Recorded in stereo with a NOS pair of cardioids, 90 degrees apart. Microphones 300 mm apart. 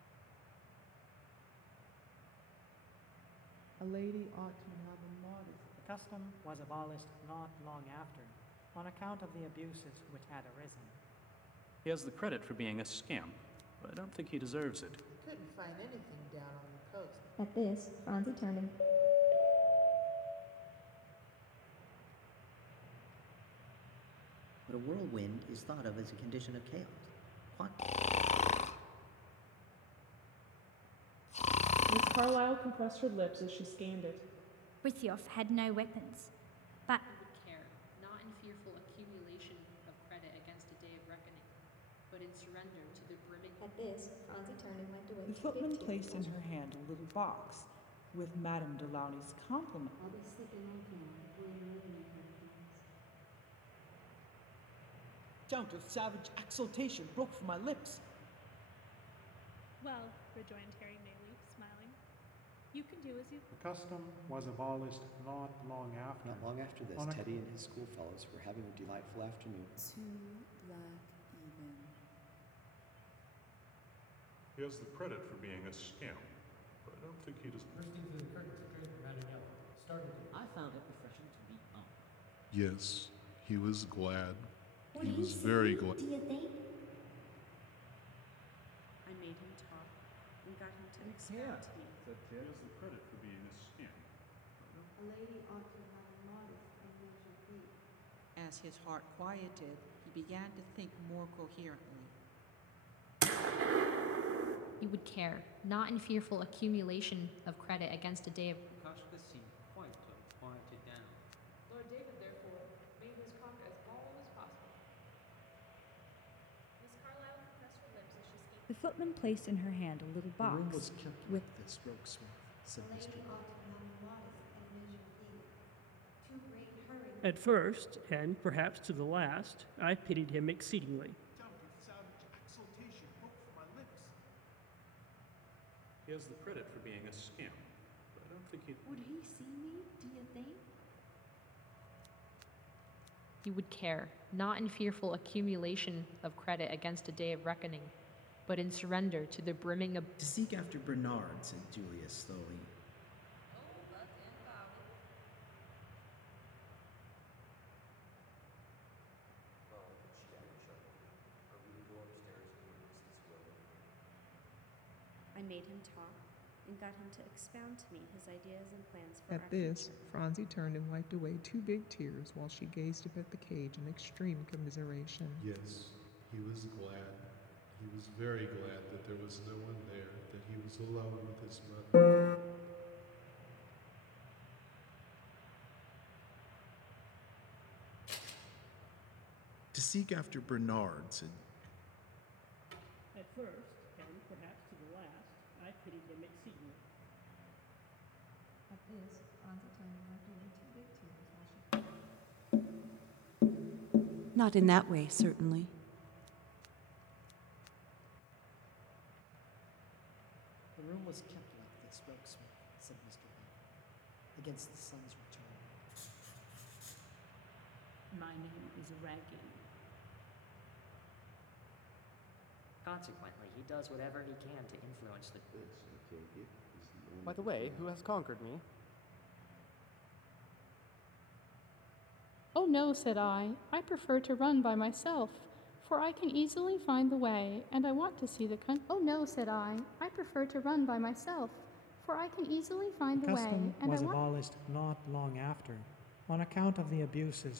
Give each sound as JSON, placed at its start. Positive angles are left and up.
{"t": 3.8, "sound": "a woman speaking", "azimuth_deg": -30, "distance_m": 0.7}
{"t": 5.8, "sound": "a man speaking", "azimuth_deg": 5, "distance_m": 1.7}
{"t": 11.8, "sound": "a man speaking", "azimuth_deg": 0, "distance_m": 1.1}
{"t": 15.1, "sound": "a woman speaking", "azimuth_deg": -15, "distance_m": 3.5}
{"t": 17.4, "sound": "a woman speaking", "azimuth_deg": 15, "distance_m": 1.2}
{"t": 18.8, "sound": "a siren", "azimuth_deg": 55, "distance_m": 6.0}
{"t": 24.7, "sound": "a man speaking", "azimuth_deg": -45, "distance_m": 1.5}
{"t": 27.8, "sound": "snoring", "azimuth_deg": 25, "distance_m": 0.6}
{"t": 31.9, "sound": "a woman speaking", "azimuth_deg": -25, "distance_m": 1.3}
{"t": 34.8, "sound": "a woman speaking", "azimuth_deg": -65, "distance_m": 0.8}
{"t": 37.1, "sound": "a woman speaking", "azimuth_deg": 40, "distance_m": 3.0}
{"t": 43.6, "sound": "a woman speaking", "azimuth_deg": 15, "distance_m": 4.0}
{"t": 45.3, "sound": "a woman speaking", "azimuth_deg": 20, "distance_m": 1.4}
{"t": 50.0, "sound": "a woman speaking", "azimuth_deg": -45, "distance_m": 2.5}
{"t": 55.5, "sound": "a man speaking", "azimuth_deg": -20, "distance_m": 1.4}
{"t": 59.8, "sound": "a woman speaking", "azimuth_deg": 30, "distance_m": 1.3}
{"t": 63.5, "sound": "a man speaking", "azimuth_deg": -5, "distance_m": 2.0}
{"t": 66.2, "sound": "a man speaking", "azimuth_deg": -25, "distance_m": 2.0}
{"t": 69.8, "sound": "a woman speaking", "azimuth_deg": 10, "distance_m": 2.0}
{"t": 74.6, "sound": "a man speaking", "azimuth_deg": 5, "distance_m": 3.5}
{"t": 77.7, "sound": "a man speaking", "azimuth_deg": 65, "distance_m": 6.0}
{"t": 80.3, "sound": "a man speaking", "azimuth_deg": -65, "distance_m": 1.3}
{"t": 82.5, "sound": "a man speaking", "azimuth_deg": 60, "distance_m": 0.7}
{"t": 84.9, "sound": "a woman speaking", "azimuth_deg": 0, "distance_m": 5.0}
{"t": 89.1, "sound": "a woman speaking", "azimuth_deg": 40, "distance_m": 1.8}
{"t": 91.0, "sound": "a man speaking", "azimuth_deg": -40, "distance_m": 1.4}
{"t": 92.4, "sound": "a man speaking", "azimuth_deg": 55, "distance_m": 1.8}
{"t": 95.0, "sound": "a woman speaking", "azimuth_deg": 55, "distance_m": 2.5}
{"t": 98.4, "sound": "a woman speaking", "azimuth_deg": -50, "distance_m": 1.3}
{"t": 103.2, "sound": "a gunshot", "azimuth_deg": -50, "distance_m": 2.5}
{"t": 104.8, "sound": "a woman speaking", "azimuth_deg": 65, "distance_m": 0.9}
{"t": 108.7, "sound": "a man speaking", "azimuth_deg": 65, "distance_m": 1.9}
{"t": 111.7, "sound": "a woman speaking", "azimuth_deg": 65, "distance_m": 4.0}
{"t": 116.8, "sound": "a woman speaking", "azimuth_deg": -35, "distance_m": 4.5}
{"t": 118.7, "sound": "a woman speaking", "azimuth_deg": 25, "distance_m": 0.5}
{"t": 120.4, "sound": "a man speaking", "azimuth_deg": 55, "distance_m": 1.3}
{"t": 122.8, "sound": "a woman speaking", "azimuth_deg": 70, "distance_m": 6.0}
{"t": 127.2, "sound": "a man speaking", "azimuth_deg": -40, "distance_m": 0.6}
{"t": 131.4, "sound": "a man speaking", "azimuth_deg": 70, "distance_m": 2.5}
{"t": 136.1, "sound": "a man speaking", "azimuth_deg": -35, "distance_m": 2.5}
{"t": 138.8, "sound": "a woman speaking", "azimuth_deg": -5, "distance_m": 3.0}
{"t": 143.4, "sound": "a woman speaking", "azimuth_deg": 5, "distance_m": 0.8}
{"t": 150.2, "sound": "a man speaking", "azimuth_deg": 40, "distance_m": 1.4}
{"t": 153.4, "sound": "a woman speaking", "azimuth_deg": -60, "distance_m": 4.5}
{"t": 159.7, "sound": "a man speaking", "azimuth_deg": 10, "distance_m": 6.5}
{"t": 165.3, "sound": "a woman speaking", "azimuth_deg": -25, "distance_m": 1.7}
{"t": 169.3, "sound": "a woman speaking", "azimuth_deg": 35, "distance_m": 0.6}
{"t": 175.4, "sound": "a man speaking", "azimuth_deg": -45, "distance_m": 3.5}
{"t": 181.9, "sound": "a piano", "azimuth_deg": 35, "distance_m": 0.8}
{"t": 188.1, "sound": "scissors", "azimuth_deg": 65, "distance_m": 4.5}
{"t": 189.7, "sound": "a man speaking", "azimuth_deg": 45, "distance_m": 0.7}
{"t": 191.5, "sound": "a cupboard door", "azimuth_deg": -45, "distance_m": 4.0}
{"t": 193.1, "sound": "a man speaking", "azimuth_deg": -30, "distance_m": 1.5}
{"t": 198.7, "sound": "a woman speaking", "azimuth_deg": 5, "distance_m": 6.0}
{"t": 201.7, "sound": "tapping", "azimuth_deg": 65, "distance_m": 1.1}
{"t": 204.3, "sound": "a woman speaking", "azimuth_deg": -70, "distance_m": 0.6}
{"t": 210.8, "sound": "a man speaking", "azimuth_deg": 65, "distance_m": 1.4}
{"t": 215.9, "sound": "writing", "azimuth_deg": 45, "distance_m": 4.0}
{"t": 218.1, "sound": "a woman speaking", "azimuth_deg": -50, "distance_m": 1.7}
{"t": 222.8, "sound": "a man speaking", "azimuth_deg": 65, "distance_m": 1.9}
{"t": 225.5, "sound": "a man speaking", "azimuth_deg": -25, "distance_m": 2.5}
{"t": 227.3, "sound": "a man speaking", "azimuth_deg": 15, "distance_m": 0.6}
{"t": 232.6, "sound": "a woman speaking", "azimuth_deg": 15, "distance_m": 0.6}
{"t": 238.9, "sound": "a woman speaking", "azimuth_deg": 10, "distance_m": 0.7}
{"t": 243.2, "sound": "a man speaking", "azimuth_deg": 30, "distance_m": 0.7}